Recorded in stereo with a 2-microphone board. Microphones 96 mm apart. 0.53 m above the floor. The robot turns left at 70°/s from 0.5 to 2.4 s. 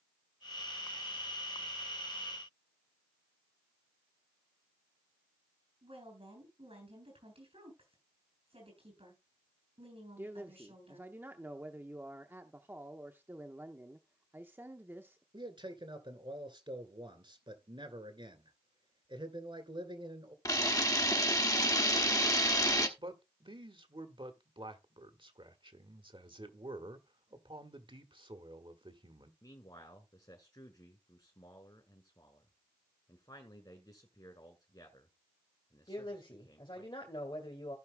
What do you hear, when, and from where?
5.8 s a woman speaking: 80° right, 7 m
10.2 s a man speaking: 20° right (ahead or behind), 0.8 m
15.3 s a man speaking: 55° right (ahead or behind), 2.5 m
20.4 s a camera shutter: 40° left (ahead or behind), 1.5 m
23.0 s a man speaking: 60° right (ahead or behind), 1.5 m
29.4 s a man speaking: 45° left (ahead or behind), 1.7 m
35.9 s a man speaking: 55° left (ahead or behind), 1.8 m